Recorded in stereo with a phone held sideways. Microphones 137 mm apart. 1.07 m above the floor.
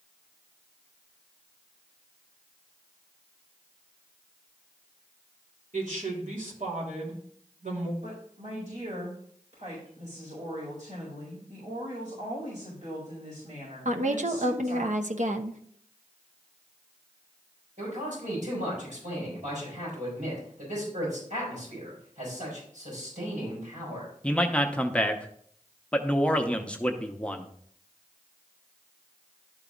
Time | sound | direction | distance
5.7 | a woman speaking | 70° right (ahead or behind) | 3 m
8.0 | a woman speaking | 80° right | 4.5 m
13.8 | a woman speaking | 65° right (ahead or behind) | 0.8 m
17.8 | a man speaking | 80° right | 5 m
24.2 | a man speaking | 10° left (ahead or behind) | 0.7 m